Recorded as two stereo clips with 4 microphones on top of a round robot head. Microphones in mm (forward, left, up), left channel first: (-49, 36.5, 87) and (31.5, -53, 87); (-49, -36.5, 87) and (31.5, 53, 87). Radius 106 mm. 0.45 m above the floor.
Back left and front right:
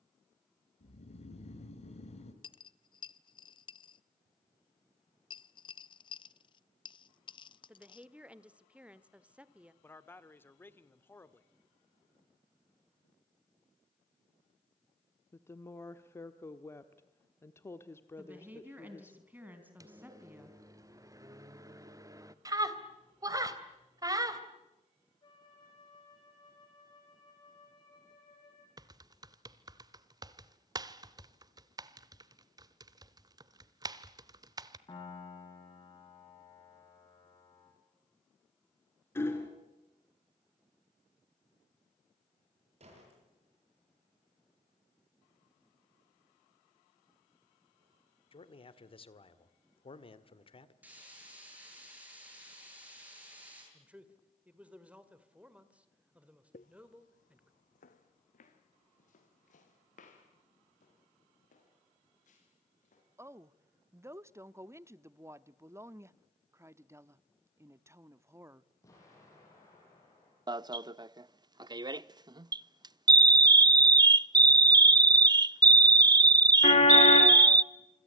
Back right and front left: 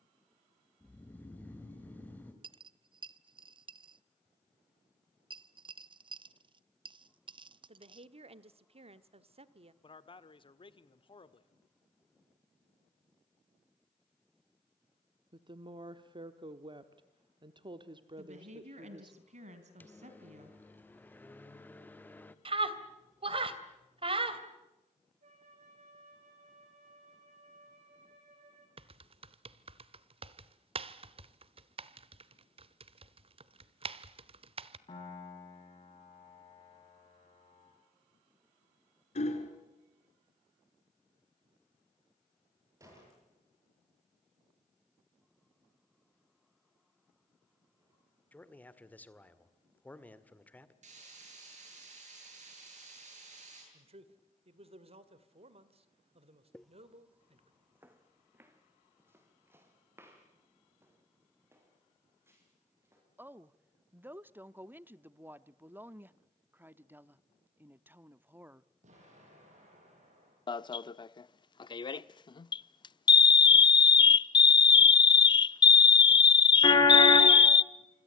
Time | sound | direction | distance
0.8 | snoring | 155° left | 2.5 m
2.4 | a dropped coin | 90° left | 0.7 m
7.7 | a woman speaking | 30° left | 1.3 m
9.8 | a man speaking | 160° right | 1.4 m
15.3 | a woman speaking | 70° left | 1.2 m
18.2 | a woman speaking | 30° left | 4 m
19.8 | a microwave | 70° right | 1.2 m
22.4 | a scream | 10° left | 3 m
25.2 | a flute | 75° left | 5 m
28.8 | typing on a keyboard | 10° left | 0.9 m
34.9 | a piano | 175° right | 7 m
39.1 | hammering | 155° right | 3 m
42.8 | a door slam | 15° right | 10 m
48.3 | a man speaking | 155° left | 1.9 m
50.8 | frying | 30° left | 9 m
53.7 | a man speaking | 30° left | 2 m
56.5 | footsteps | 145° left | 0.5 m
63.2 | a woman speaking | 10° right | 0.8 m
68.8 | an explosion | 65° left | 10 m
70.5 | an alarm | 95° right | 0.6 m
76.6 | a car horn | 170° left | 4 m